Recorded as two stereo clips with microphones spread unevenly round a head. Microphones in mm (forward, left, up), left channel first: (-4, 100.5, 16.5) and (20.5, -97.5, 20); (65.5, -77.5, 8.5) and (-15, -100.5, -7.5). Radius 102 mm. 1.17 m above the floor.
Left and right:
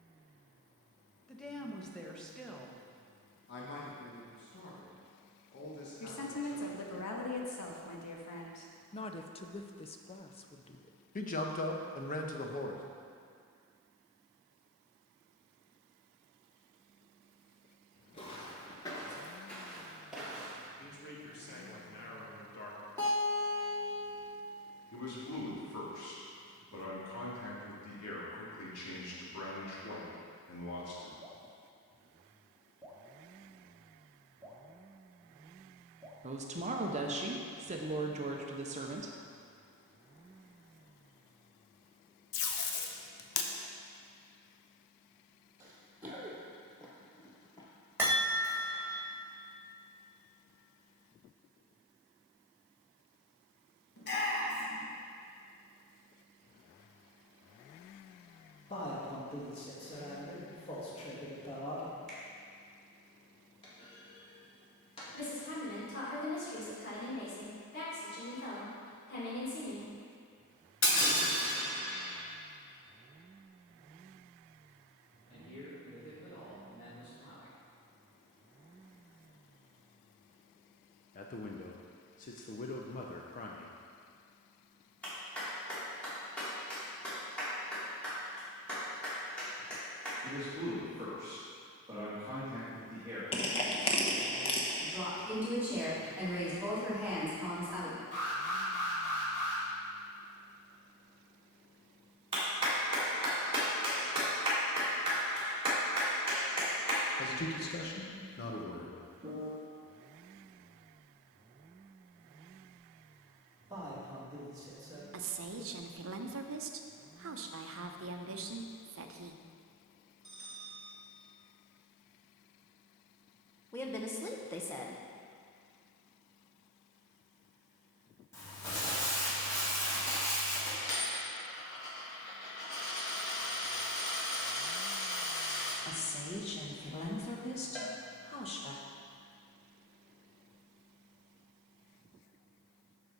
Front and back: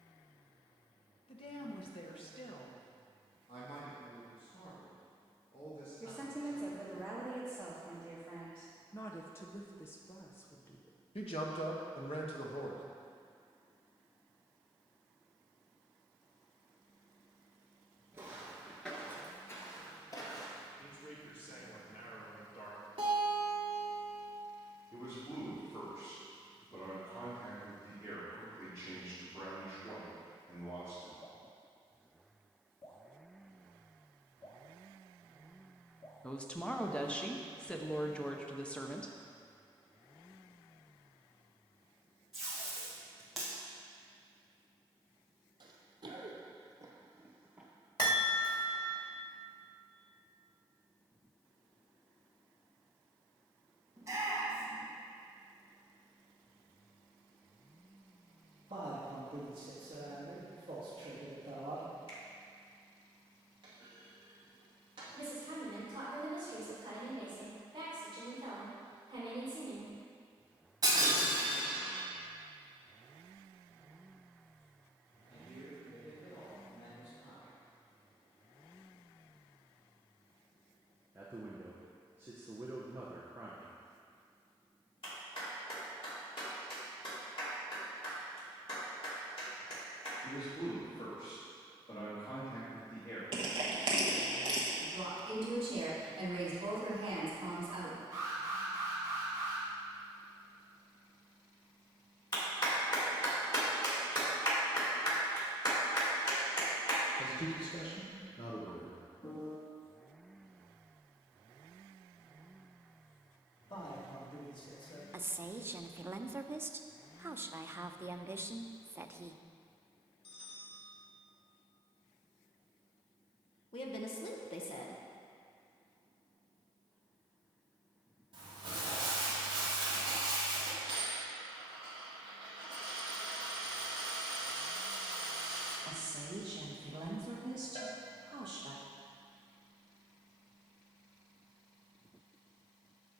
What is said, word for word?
The dam was there still. I might have been startled. All this Your sentiments of liberality itself, my dear friend. Not if to lift this glass would do it. He jumped up and ran to the horse. His rapier sang like an arrow in the dark. It was blue at first, but on contact with the air quickly changed to brownish white and lost it. Goes tomorrow, does she? Said Lord George to the servant. Five hundred six hundred, false trade dog. Missus Hammond taught her the mysteries of cutting and basting, backstitching and film, hemming and singing. And here, with it all, and that was time. At the window sits the widowed mother crying. It was blue at first, but on contact with the air. Dropped into a chair and raised both her hands, palms out. Has two discussion? Not a word. Five hundred six hundred. A sage and philanthropist? How should I have the ambition? Said he. We have been asleep, they said. A sage and philanthropist? How should I?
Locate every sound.
1.3 s a woman speaking: 10° left, 1.1 m
3.5 s a man speaking: 60° left, 1.2 m
6.0 s a woman speaking: 100° left, 1.3 m
8.9 s a woman speaking: 75° left, 0.5 m
11.2 s a man speaking: 45° left, 0.9 m
18.1 s footsteps: 130° left, 1.2 m; by 20.7 s straight ahead, 2.5 m
20.8 s a man speaking: 60° left, 1.7 m
23.0 s a guitar: 175° left, 1.9 m
24.9 s a man speaking: 90° left, 2.5 m
31.2 s dripping: straight ahead, 1.4 m
36.2 s a woman speaking: 70° right, 0.7 m
42.3 s tape being pulled: 110° left, 0.8 m
45.6 s running footsteps: 155° right, 1.8 m; by 47.7 s 85° left, 1.2 m
48.0 s a chime: 5° right, 2.5 m
54.0 s a shout: 130° left, 1.8 m
58.7 s a man speaking: 160° left, 1.9 m
62.1 s a finger snap: 10° left, 2.5 m
63.6 s a clunk: 160° left, 1.9 m
65.1 s a woman speaking: 140° left, 3.5 m
70.8 s breaking glass: 125° left, 3 m
75.3 s a man speaking: 40° left, 2.5 m
81.2 s a man speaking: 140° left, 0.6 m
85.0 s a clap: 10° left, 2.5 m
90.2 s a man speaking: 10° right, 2 m
93.3 s crushing: 160° left, 1.0 m
94.8 s a woman speaking: 165° right, 2 m
98.1 s an alarm: 125° left, 3.5 m
102.3 s a clap: 20° right, 3 m
107.2 s a man speaking: 70° left, 1.2 m
109.2 s a piano: 25° right, 3 m
113.7 s a man speaking: 10° right, 2 m
115.1 s a woman speaking: 105° right, 0.7 m
120.2 s a bell: 10° left, 2 m
123.7 s a woman speaking: 20° left, 1.0 m
128.3 s crumpling: 170° left, 2 m
130.8 s a dropped coin: 145° left, 3.5 m
135.8 s a woman speaking: 155° left, 1.2 m
137.8 s a cowbell: 10° left, 1.6 m